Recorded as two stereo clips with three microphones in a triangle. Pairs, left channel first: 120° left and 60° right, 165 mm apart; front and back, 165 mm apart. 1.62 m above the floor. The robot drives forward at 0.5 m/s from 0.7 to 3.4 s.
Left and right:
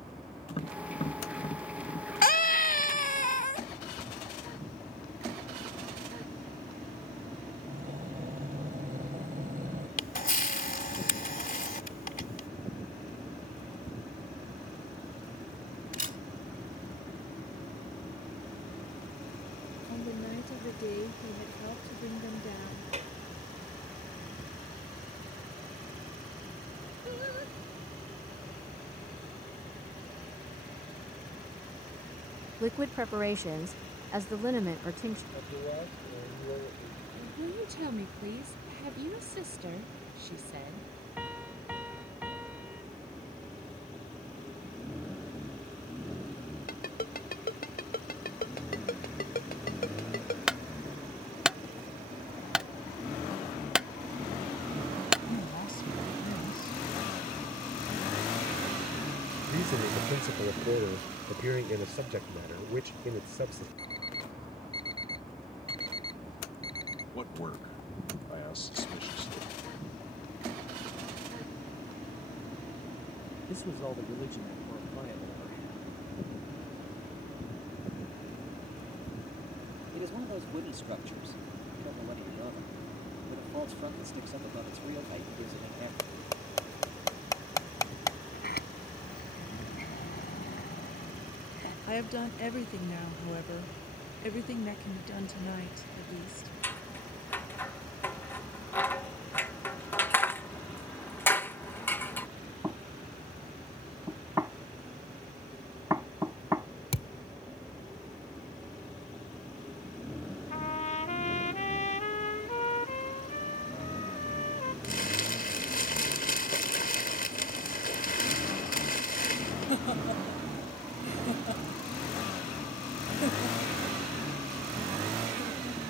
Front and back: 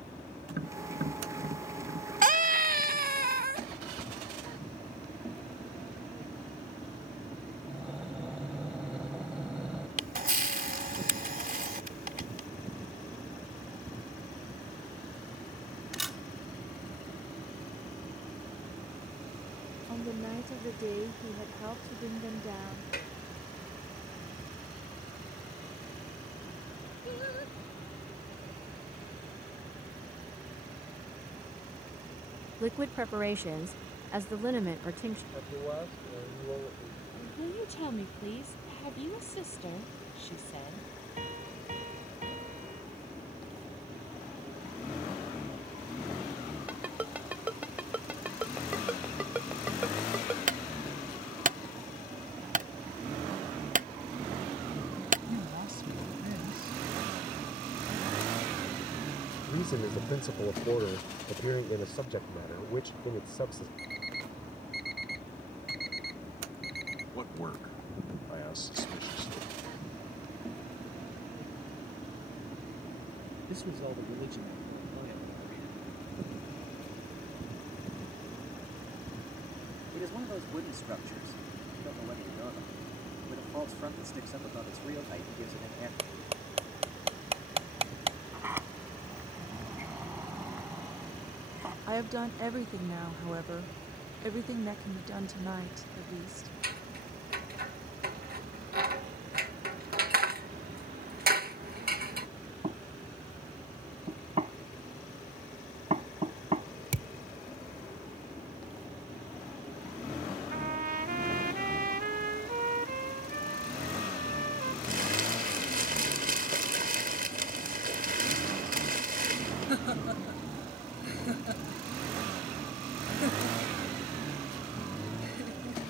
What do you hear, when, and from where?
0.5 s tapping: 175° left
2.2 s a scream: 145° left; by 3.6 s 160° left
7.7 s breathing: 95° right
10.0 s a camera shutter: 150° left
15.9 s a camera shutter: 90° right
19.9 s a woman speaking: 105° left
22.9 s a clap: 15° right
27.1 s singing: 30° right
32.6 s a woman speaking: 120° right
35.3 s a man speaking: 85° left
37.1 s a woman speaking: 50° right
41.2 s a piano: 140° right
46.7 s a ringtone: 100° left
50.5 s a clunk: 145° right
55.3 s a woman speaking: 150° left
59.5 s a man speaking: 65° right
63.8 s an alarm clock: 175° right
67.1 s a man speaking: 65° left
73.5 s a man speaking: 165° right
79.9 s a man speaking: 110° right
86.0 s cutlery clinking: 175° left
88.3 s a sliding door: 105° left
91.9 s a woman speaking: 110° left
96.6 s scissors: 160° right
102.6 s knocking: 135° right
106.9 s a thud: 165° left
110.5 s a trumpet: 160° left
114.8 s crumpling: 150° left
119.7 s laughter: 165° left